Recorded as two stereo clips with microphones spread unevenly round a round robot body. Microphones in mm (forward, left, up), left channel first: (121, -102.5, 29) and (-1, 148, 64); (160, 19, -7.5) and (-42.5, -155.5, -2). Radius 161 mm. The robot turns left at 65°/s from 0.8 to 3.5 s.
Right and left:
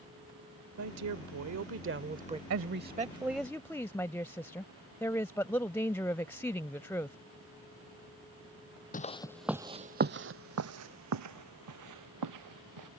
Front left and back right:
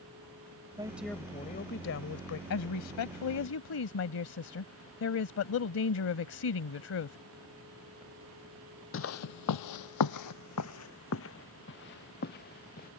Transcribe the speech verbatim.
My dear boy, you'll be down with great... As respectfully as you please, my dear sister. There is but little danger of exceeding your truth.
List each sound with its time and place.
0.8 s a woman speaking: 145° left; by 2.4 s 45° left
2.5 s a woman speaking: 80° left; by 7.2 s 15° left
8.9 s footsteps: straight ahead; by 12.9 s 105° left